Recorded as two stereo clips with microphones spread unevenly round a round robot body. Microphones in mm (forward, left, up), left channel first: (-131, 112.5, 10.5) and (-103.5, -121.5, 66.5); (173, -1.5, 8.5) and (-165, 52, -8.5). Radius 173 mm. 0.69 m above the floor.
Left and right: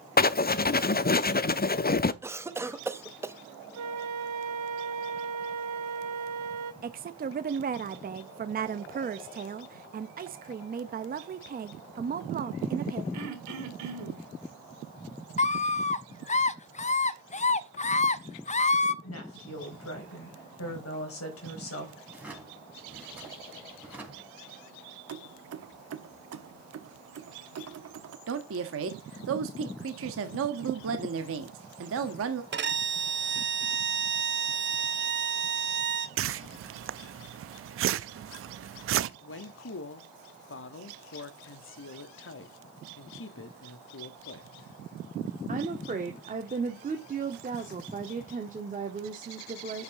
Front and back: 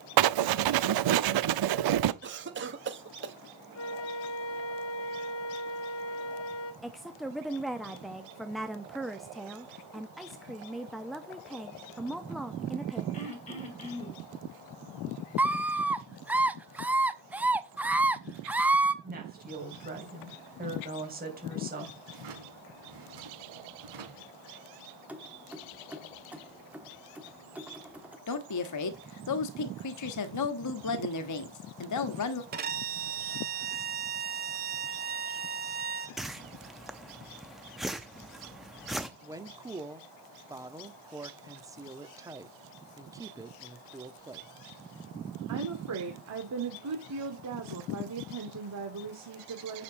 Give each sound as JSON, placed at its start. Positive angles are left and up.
{"t": 0.2, "sound": "writing", "azimuth_deg": 145, "distance_m": 0.6}
{"t": 2.2, "sound": "a cough", "azimuth_deg": -175, "distance_m": 1.2}
{"t": 3.8, "sound": "a flute", "azimuth_deg": -60, "distance_m": 1.1}
{"t": 6.8, "sound": "a woman speaking", "azimuth_deg": -105, "distance_m": 0.7}
{"t": 13.1, "sound": "throat clearing", "azimuth_deg": -80, "distance_m": 2.5}
{"t": 15.4, "sound": "a scream", "azimuth_deg": 90, "distance_m": 0.6}
{"t": 19.0, "sound": "a woman speaking", "azimuth_deg": 105, "distance_m": 4.5}
{"t": 22.1, "sound": "a drawer", "azimuth_deg": -165, "distance_m": 3.0}
{"t": 25.1, "sound": "keys jangling", "azimuth_deg": -105, "distance_m": 1.1}
{"t": 28.3, "sound": "a woman speaking", "azimuth_deg": -45, "distance_m": 1.3}
{"t": 32.5, "sound": "a violin", "azimuth_deg": -130, "distance_m": 0.9}
{"t": 36.2, "sound": "a whoosh", "azimuth_deg": -105, "distance_m": 0.6}
{"t": 39.2, "sound": "a woman speaking", "azimuth_deg": 95, "distance_m": 1.0}
{"t": 45.5, "sound": "a woman speaking", "azimuth_deg": -145, "distance_m": 1.5}